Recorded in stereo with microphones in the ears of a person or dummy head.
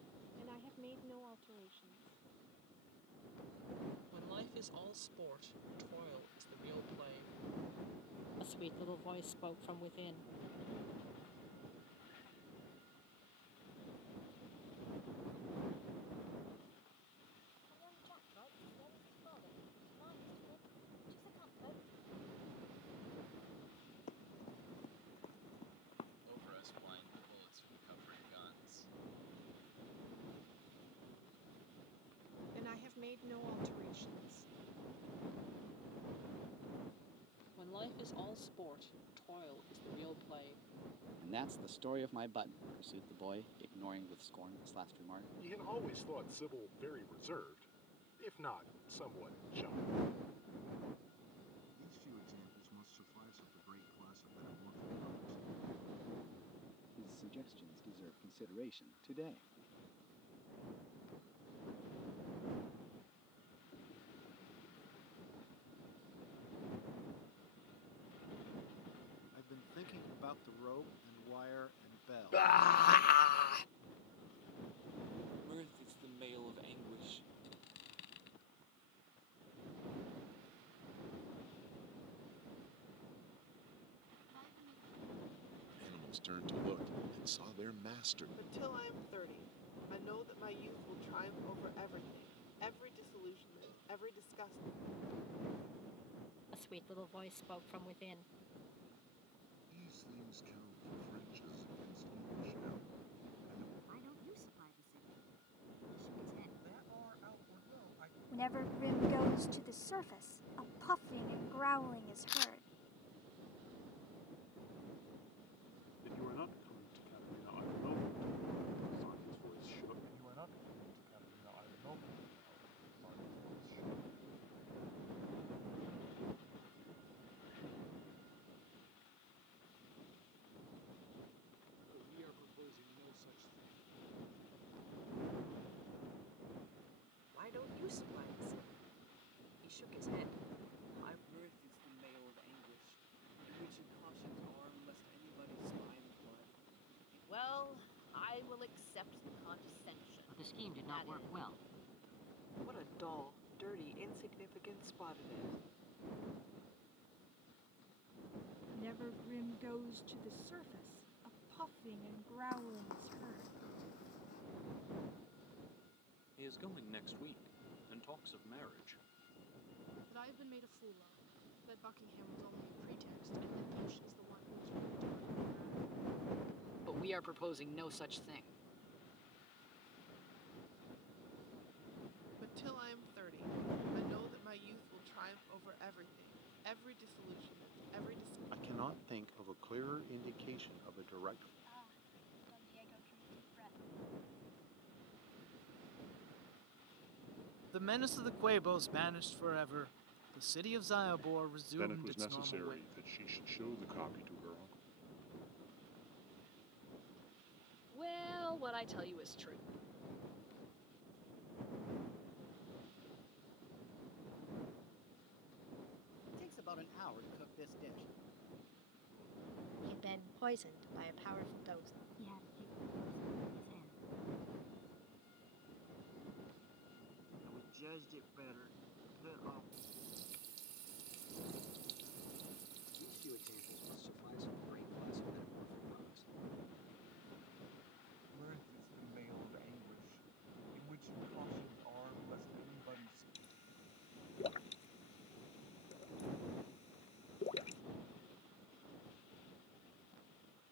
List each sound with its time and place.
0.4 s a woman speaking: 10° right (ahead or behind)
4.1 s a woman speaking: 75° right (ahead or behind)
8.4 s a woman speaking: 25° left (ahead or behind)
17.7 s a woman speaking: 25° left (ahead or behind)
24.1 s running footsteps: 40° left (ahead or behind); by 27.2 s 30° left (ahead or behind)
26.2 s a man speaking: 85° right
32.5 s a woman speaking: 45° right (ahead or behind)
37.6 s a woman speaking: 25° left (ahead or behind)
41.2 s a man speaking: 30° right (ahead or behind)
45.4 s a man speaking: 10° left (ahead or behind)
51.8 s a man speaking: 60° right (ahead or behind)
57.0 s a man speaking: 5° left (ahead or behind)
63.7 s a splash: 35° left (ahead or behind)
69.3 s a man speaking: 75° left (ahead or behind)
72.3 s a scream: 50° left (ahead or behind)
75.4 s a man speaking: 30° right (ahead or behind)
77.4 s a squeak: 60° left (ahead or behind)
84.3 s a woman speaking: 70° right (ahead or behind)
85.7 s a man speaking: 30° right (ahead or behind)
88.4 s a woman speaking: 35° left (ahead or behind)
93.6 s a cowbell: 50° right (ahead or behind)
96.5 s a woman speaking: centre (ahead or behind)
99.7 s a man speaking: 45° right (ahead or behind)
103.9 s a woman speaking: 45° right (ahead or behind)
106.6 s a man speaking: 50° right (ahead or behind)
108.3 s a woman speaking: 20° left (ahead or behind)
112.3 s a camera shutter: 60° left (ahead or behind)
116.0 s a man speaking: 60° left (ahead or behind)
120.0 s a man speaking: 15° right (ahead or behind)
131.9 s a man speaking: 60° right (ahead or behind)
137.3 s a woman speaking: 45° right (ahead or behind)
141.3 s a man speaking: 35° right (ahead or behind)
147.3 s a woman speaking: 35° left (ahead or behind)
150.3 s a man speaking: 5° left (ahead or behind)
152.7 s a woman speaking: 10° left (ahead or behind)
158.7 s a woman speaking: 10° right (ahead or behind)
162.5 s running footsteps: 65° left (ahead or behind); by 164.4 s 45° left (ahead or behind)
166.4 s a man speaking: 15° left (ahead or behind)
170.1 s a woman speaking: 70° right (ahead or behind)
176.9 s a man speaking: centre (ahead or behind)
182.4 s a woman speaking: 60° right (ahead or behind)
188.5 s a man speaking: 25° right (ahead or behind)
191.7 s a woman speaking: centre (ahead or behind)
197.7 s a man speaking: 70° right (ahead or behind)
201.8 s a man speaking: 15° right (ahead or behind)
207.9 s a woman speaking: 5° right (ahead or behind)
216.3 s a man speaking: 40° left (ahead or behind)
219.8 s a woman speaking: 60° right (ahead or behind)
222.2 s a woman speaking: 10° left (ahead or behind)
227.4 s a man speaking: 10° right (ahead or behind)
229.7 s a running tap: 55° right (ahead or behind)
233.0 s a man speaking: 65° left (ahead or behind)
238.3 s a man speaking: 40° right (ahead or behind)
243.3 s a pop: 35° left (ahead or behind)